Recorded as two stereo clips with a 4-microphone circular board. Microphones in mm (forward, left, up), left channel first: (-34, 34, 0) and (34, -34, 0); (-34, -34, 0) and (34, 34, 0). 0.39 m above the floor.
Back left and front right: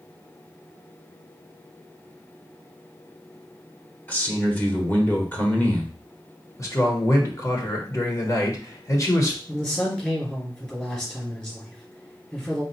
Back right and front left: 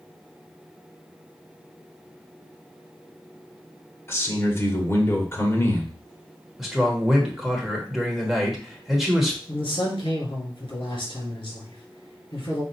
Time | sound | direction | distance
4.1 | a man speaking | 170° right | 1.1 m
6.6 | a man speaking | 130° left | 1.2 m
9.5 | a man speaking | 150° right | 2.5 m